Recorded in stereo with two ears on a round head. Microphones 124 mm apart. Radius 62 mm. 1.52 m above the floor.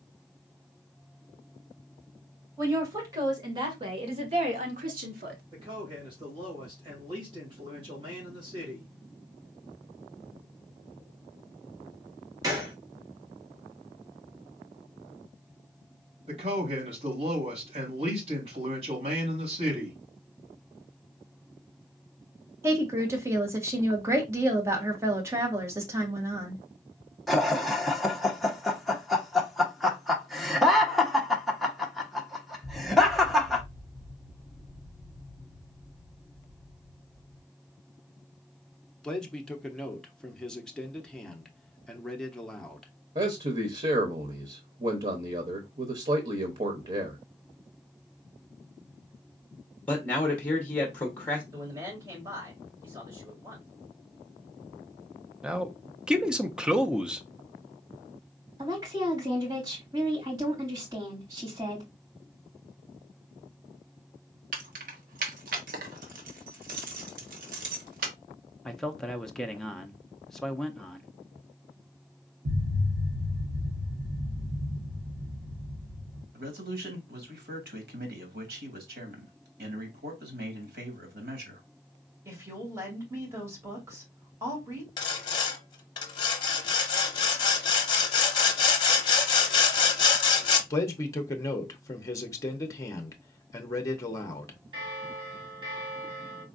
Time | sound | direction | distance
2.6 | a woman speaking | 20° right (ahead or behind) | 2.5 m
5.5 | a man speaking | 40° right (ahead or behind) | 2.5 m
12.4 | a gunshot | 30° right (ahead or behind) | 1.6 m
16.3 | a man speaking | 45° right (ahead or behind) | 3.5 m
22.6 | a woman speaking | 20° right (ahead or behind) | 1.2 m
27.3 | laughter | centre (ahead or behind) | 0.9 m
32.6 | an explosion | 40° left (ahead or behind) | 0.6 m
39.0 | a man speaking | 5° left (ahead or behind) | 0.9 m
43.1 | a man speaking | 40° right (ahead or behind) | 0.8 m
49.9 | a man speaking | 10° left (ahead or behind) | 1.1 m
51.5 | a man speaking | 30° right (ahead or behind) | 3.5 m
55.4 | a man speaking | 5° right (ahead or behind) | 0.6 m
58.6 | a woman speaking | 30° right (ahead or behind) | 3.5 m
64.5 | keys jangling | 70° right (ahead or behind) | 1.2 m
68.7 | a man speaking | 5° left (ahead or behind) | 0.7 m
72.5 | an explosion | 85° right | 0.9 m
76.3 | a man speaking | 80° right | 1.8 m
82.2 | a woman speaking | 20° right (ahead or behind) | 2.5 m
85.0 | sawing | 35° left (ahead or behind) | 0.8 m
90.7 | a man speaking | 25° left (ahead or behind) | 0.9 m
94.7 | a bell | 40° right (ahead or behind) | 1.9 m